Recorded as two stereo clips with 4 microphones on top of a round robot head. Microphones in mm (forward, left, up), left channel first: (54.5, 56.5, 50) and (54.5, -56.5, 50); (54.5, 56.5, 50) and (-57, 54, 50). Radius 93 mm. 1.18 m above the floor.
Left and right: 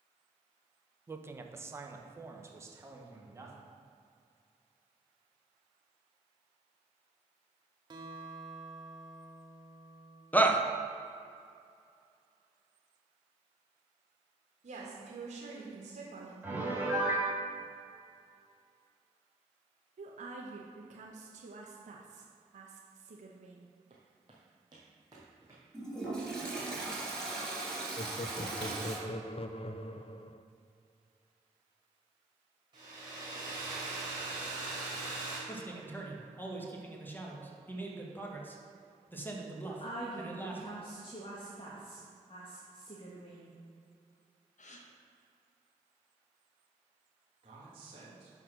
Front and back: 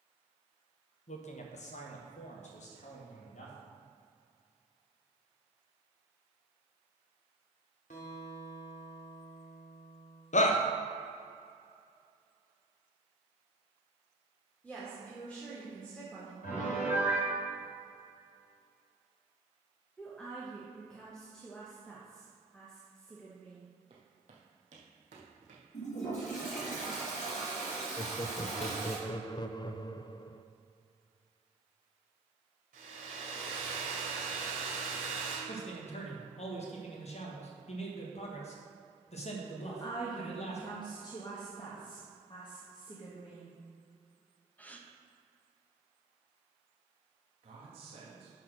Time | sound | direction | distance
1.1 | a man speaking | 20° right | 0.8 m
7.9 | a guitar | 45° right | 1.0 m
10.3 | a shout | 15° left | 0.7 m
14.6 | a woman speaking | 85° right | 2.0 m
16.4 | a piano | 15° right | 2.5 m
20.0 | a woman speaking | 85° right | 0.9 m
23.9 | footsteps | 140° right | 1.6 m
25.7 | a toilet flushing | 5° left | 3 m
28.0 | laughter | 55° left | 0.5 m
32.7 | a hair dryer | 155° right | 2 m
35.5 | a man speaking | 20° left | 1.8 m
39.6 | a woman speaking | 50° left | 1.5 m
44.6 | a gasp | 80° left | 1.0 m
47.4 | a man speaking | 140° right | 2.0 m